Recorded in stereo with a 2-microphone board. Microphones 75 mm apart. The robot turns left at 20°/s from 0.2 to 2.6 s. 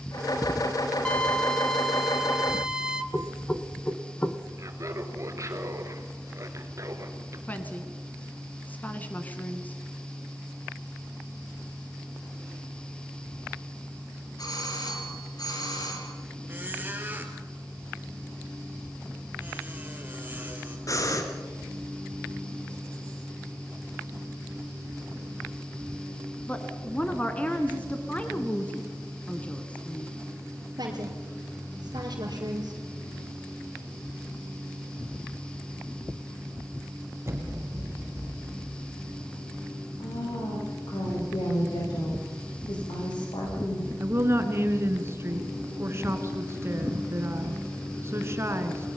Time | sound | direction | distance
1.1 | a violin | 20° left | 0.9 m
3.1 | knocking | 20° left (ahead or behind) | 1.0 m
4.6 | laughter | 45° right (ahead or behind) | 2 m
7.5 | a woman speaking | 25° left (ahead or behind) | 1.6 m
14.4 | a doorbell | 60° left (ahead or behind) | 4 m
16.5 | a squeak | 25° right (ahead or behind) | 2.5 m
20.9 | breathing | 45° left (ahead or behind) | 2.5 m
26.5 | a woman speaking | 20° left (ahead or behind) | 1.5 m
30.8 | a woman speaking | 60° right (ahead or behind) | 2.5 m
37.3 | an explosion | 35° right (ahead or behind) | 3 m
40.0 | a woman speaking | 80° left | 7 m
44.0 | a woman speaking | 35° right (ahead or behind) | 1.9 m